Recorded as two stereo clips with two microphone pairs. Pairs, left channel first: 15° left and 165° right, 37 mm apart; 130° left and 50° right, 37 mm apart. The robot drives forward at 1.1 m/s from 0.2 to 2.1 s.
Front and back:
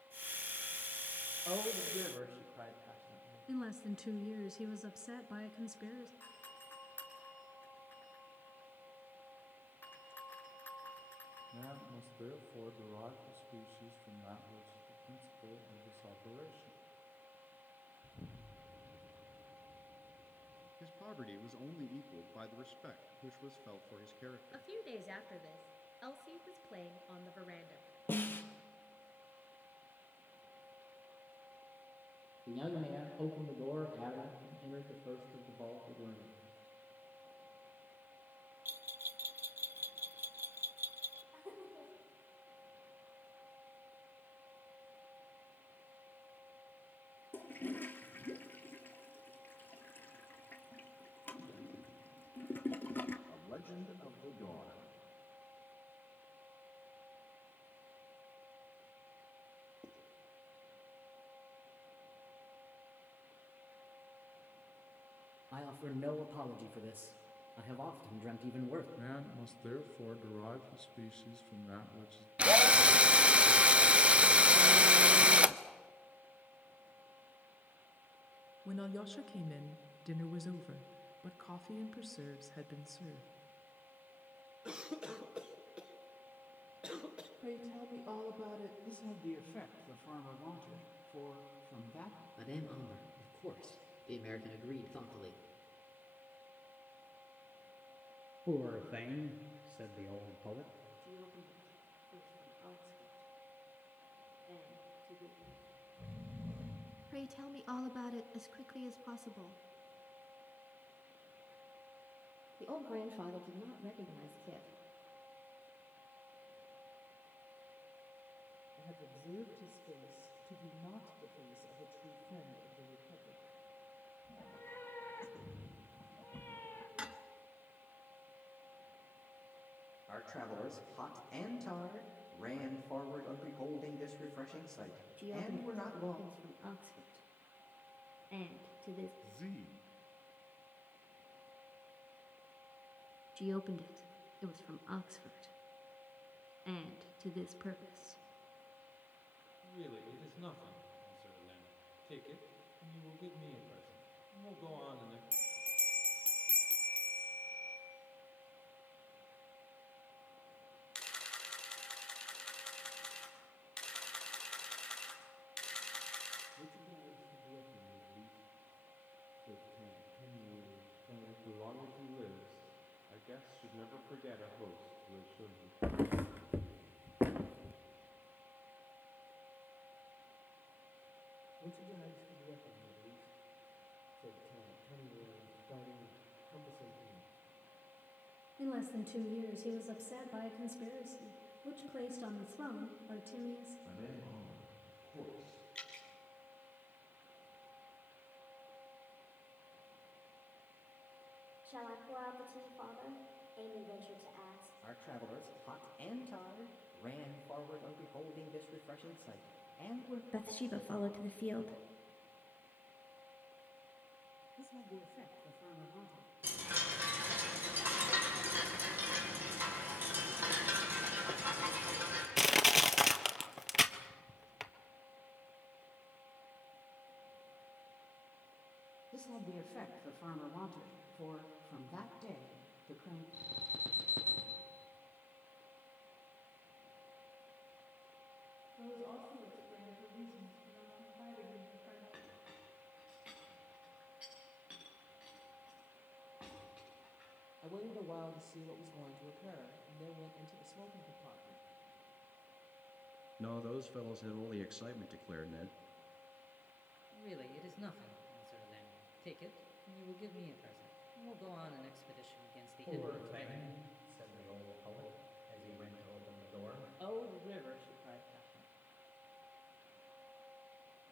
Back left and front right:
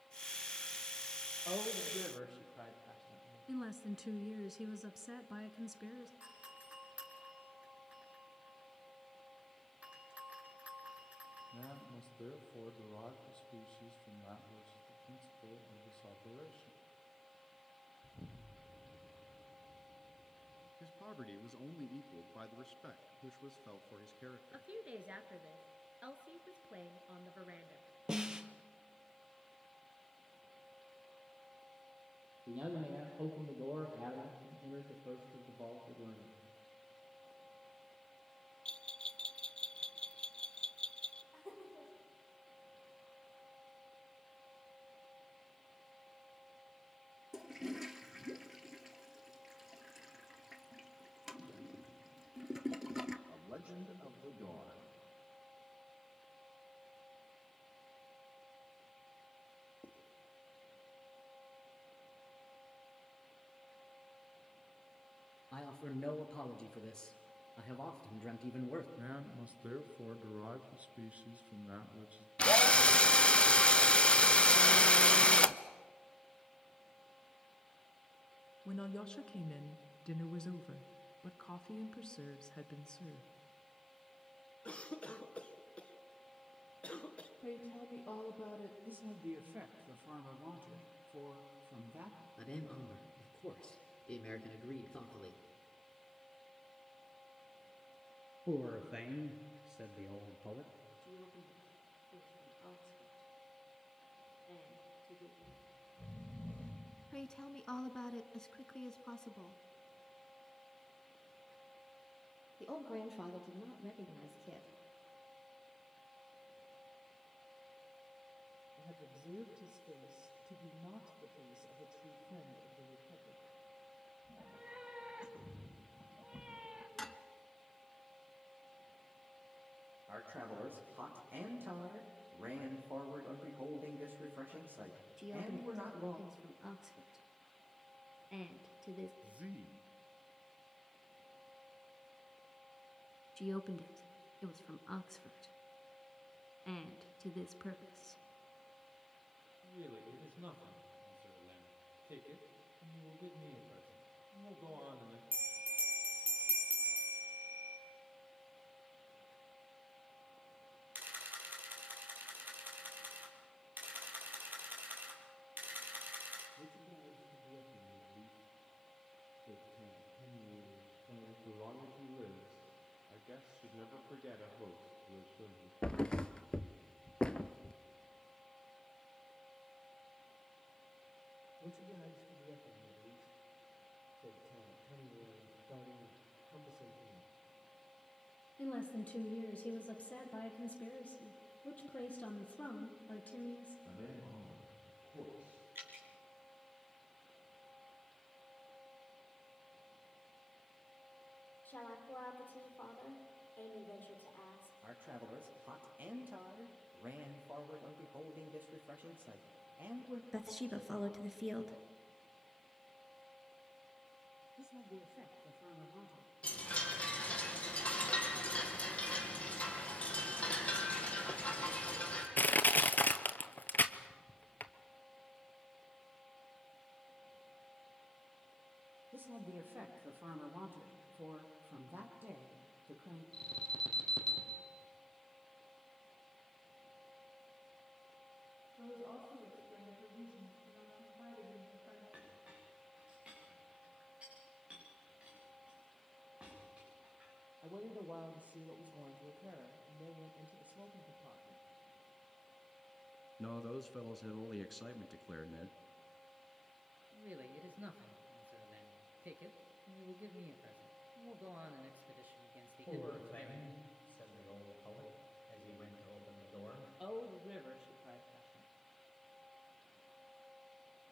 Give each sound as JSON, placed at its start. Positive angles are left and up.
{"t": 1.4, "sound": "a man speaking", "azimuth_deg": -140, "distance_m": 3.0}
{"t": 3.5, "sound": "a woman speaking", "azimuth_deg": -125, "distance_m": 1.1}
{"t": 6.2, "sound": "a doorbell", "azimuth_deg": -5, "distance_m": 6.5}
{"t": 11.5, "sound": "a man speaking", "azimuth_deg": -160, "distance_m": 3.5}
{"t": 18.0, "sound": "an explosion", "azimuth_deg": 40, "distance_m": 1.2}
{"t": 20.8, "sound": "a man speaking", "azimuth_deg": 65, "distance_m": 1.3}
{"t": 24.5, "sound": "a woman speaking", "azimuth_deg": -90, "distance_m": 1.8}
{"t": 28.1, "sound": "a snare drum", "azimuth_deg": 20, "distance_m": 1.6}
{"t": 32.5, "sound": "a man speaking", "azimuth_deg": -95, "distance_m": 3.5}
{"t": 38.6, "sound": "a bell", "azimuth_deg": -175, "distance_m": 0.6}
{"t": 41.3, "sound": "laughter", "azimuth_deg": -135, "distance_m": 6.5}
{"t": 47.3, "sound": "a toilet flushing", "azimuth_deg": 30, "distance_m": 1.2}
{"t": 53.3, "sound": "a man speaking", "azimuth_deg": -10, "distance_m": 6.0}
{"t": 59.8, "sound": "writing", "azimuth_deg": 135, "distance_m": 2.0}
{"t": 65.5, "sound": "a man speaking", "azimuth_deg": -170, "distance_m": 2.5}
{"t": 69.0, "sound": "a man speaking", "azimuth_deg": -45, "distance_m": 1.7}
{"t": 72.4, "sound": "a drill", "azimuth_deg": 160, "distance_m": 0.7}
{"t": 78.7, "sound": "a woman speaking", "azimuth_deg": 100, "distance_m": 1.5}
{"t": 84.7, "sound": "a cough", "azimuth_deg": 150, "distance_m": 2.0}
{"t": 87.4, "sound": "a woman speaking", "azimuth_deg": 180, "distance_m": 3.0}
{"t": 88.8, "sound": "a woman speaking", "azimuth_deg": -35, "distance_m": 3.5}
{"t": 92.4, "sound": "a man speaking", "azimuth_deg": 70, "distance_m": 2.5}
{"t": 98.5, "sound": "a man speaking", "azimuth_deg": -125, "distance_m": 1.7}
{"t": 101.0, "sound": "a woman speaking", "azimuth_deg": -160, "distance_m": 4.0}
{"t": 105.4, "sound": "snoring", "azimuth_deg": 165, "distance_m": 7.0}
{"t": 107.1, "sound": "a woman speaking", "azimuth_deg": 140, "distance_m": 1.2}
{"t": 112.6, "sound": "a woman speaking", "azimuth_deg": -135, "distance_m": 3.0}
{"t": 118.8, "sound": "a woman speaking", "azimuth_deg": 15, "distance_m": 6.5}
{"t": 124.2, "sound": "a cat meowing", "azimuth_deg": 10, "distance_m": 6.5}
{"t": 127.0, "sound": "dishes clattering", "azimuth_deg": -160, "distance_m": 1.0}
{"t": 130.1, "sound": "a man speaking", "azimuth_deg": -60, "distance_m": 5.5}
{"t": 135.2, "sound": "a woman speaking", "azimuth_deg": -130, "distance_m": 2.0}
{"t": 139.2, "sound": "a man speaking", "azimuth_deg": -35, "distance_m": 1.4}
{"t": 143.4, "sound": "a woman speaking", "azimuth_deg": -175, "distance_m": 1.1}
{"t": 149.6, "sound": "a man speaking", "azimuth_deg": -65, "distance_m": 4.0}
{"t": 155.3, "sound": "a bell", "azimuth_deg": -40, "distance_m": 3.5}
{"t": 160.9, "sound": "a camera shutter", "azimuth_deg": -55, "distance_m": 3.5}
{"t": 166.6, "sound": "a man speaking", "azimuth_deg": -150, "distance_m": 4.0}
{"t": 171.4, "sound": "a man speaking", "azimuth_deg": -115, "distance_m": 2.5}
{"t": 175.8, "sound": "a thud", "azimuth_deg": -175, "distance_m": 0.9}
{"t": 181.6, "sound": "a man speaking", "azimuth_deg": 10, "distance_m": 5.0}
{"t": 188.6, "sound": "a woman speaking", "azimuth_deg": 175, "distance_m": 3.5}
{"t": 193.8, "sound": "a man speaking", "azimuth_deg": -95, "distance_m": 9.5}
{"t": 195.8, "sound": "dripping", "azimuth_deg": -55, "distance_m": 5.5}
{"t": 201.7, "sound": "a woman speaking", "azimuth_deg": 155, "distance_m": 4.0}
{"t": 204.8, "sound": "a man speaking", "azimuth_deg": -30, "distance_m": 4.0}
{"t": 210.3, "sound": "a woman speaking", "azimuth_deg": 30, "distance_m": 2.5}
{"t": 214.6, "sound": "a woman speaking", "azimuth_deg": 15, "distance_m": 6.0}
{"t": 216.4, "sound": "a chime", "azimuth_deg": 180, "distance_m": 4.0}
{"t": 222.4, "sound": "crushing", "azimuth_deg": 110, "distance_m": 1.1}
{"t": 229.1, "sound": "a woman speaking", "azimuth_deg": -50, "distance_m": 4.5}
{"t": 233.3, "sound": "an alarm", "azimuth_deg": -165, "distance_m": 4.0}
{"t": 238.8, "sound": "a woman speaking", "azimuth_deg": -105, "distance_m": 8.5}
{"t": 242.1, "sound": "a clink", "azimuth_deg": -110, "distance_m": 8.0}
{"t": 247.6, "sound": "a woman speaking", "azimuth_deg": -90, "distance_m": 3.0}
{"t": 253.4, "sound": "a man speaking", "azimuth_deg": -155, "distance_m": 1.1}
{"t": 257.1, "sound": "a man speaking", "azimuth_deg": -70, "distance_m": 2.5}
{"t": 262.9, "sound": "a man speaking", "azimuth_deg": 165, "distance_m": 6.0}
{"t": 267.0, "sound": "a man speaking", "azimuth_deg": -125, "distance_m": 3.0}